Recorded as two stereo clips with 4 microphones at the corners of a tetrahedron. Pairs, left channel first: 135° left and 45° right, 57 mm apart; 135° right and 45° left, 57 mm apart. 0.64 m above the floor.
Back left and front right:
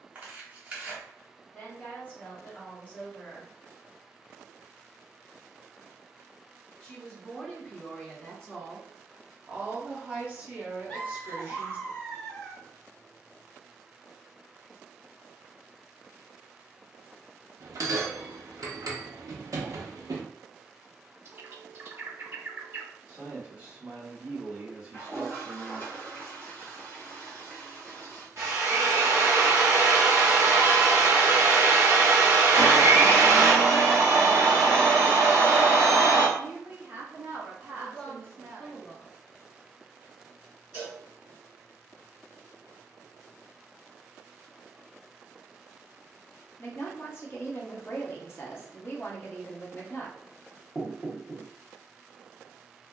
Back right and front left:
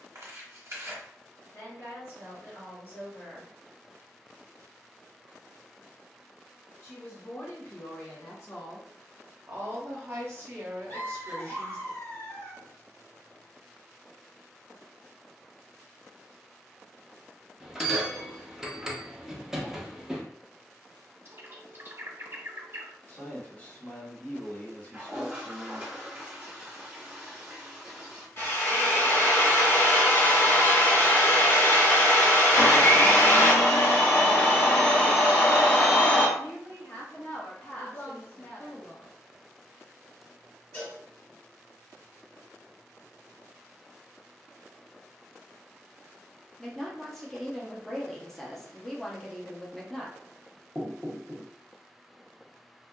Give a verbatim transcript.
Then Giles felt that all was over. She was born in Peoria, that's all. All the High Sierra excursions. Scientist smiling evilly as he stretched the moon. McNutt wants to get even with Braley, he says, and we want to get even with McNutt.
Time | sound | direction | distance
0.1 | tearing paper | 10° left | 1.0 m
1.5 | a woman speaking | 170° right | 1.6 m
6.8 | a woman speaking | 160° right | 1.7 m
9.5 | a woman speaking | 5° left | 1.0 m
10.9 | laughter | 155° right | 1.3 m
17.6 | a bell | 35° right | 0.6 m
21.2 | a bird | straight ahead | 0.8 m
23.1 | a man speaking | 90° right | 1.3 m
24.9 | a toilet flushing | 110° left | 1.2 m
28.4 | a drill | 85° right | 1.1 m
32.5 | a blender | 80° right | 1.0 m
36.4 | a woman speaking | 90° right | 0.8 m
37.8 | a woman speaking | 165° right | 0.6 m
40.7 | a cowbell | 90° right | 1.7 m
46.6 | a woman speaking | 145° left | 0.7 m
50.8 | knocking | 145° left | 0.9 m